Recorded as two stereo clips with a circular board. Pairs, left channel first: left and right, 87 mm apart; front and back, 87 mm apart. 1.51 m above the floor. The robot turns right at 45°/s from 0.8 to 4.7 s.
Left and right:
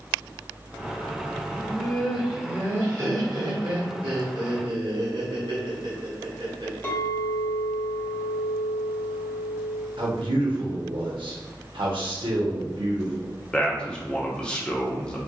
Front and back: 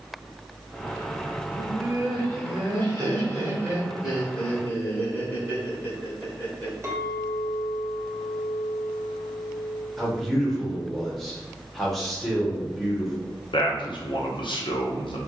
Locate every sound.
1.6 s laughter: 150° left, 1.1 m; by 6.7 s 65° right, 1.1 m
6.8 s a clink: 140° left, 0.8 m
10.0 s a man speaking: 85° right, 1.0 m
13.5 s a man speaking: 10° left, 0.8 m